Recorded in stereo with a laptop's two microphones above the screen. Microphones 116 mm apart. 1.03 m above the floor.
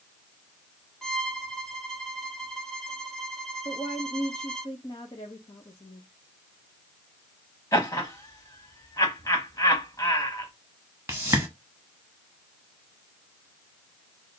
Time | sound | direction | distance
1.0 | a violin | 5° left (ahead or behind) | 0.7 m
3.6 | a woman speaking | 40° left (ahead or behind) | 1.0 m
7.7 | laughter | 30° left (ahead or behind) | 1.8 m
11.1 | a whoosh | 25° right (ahead or behind) | 1.1 m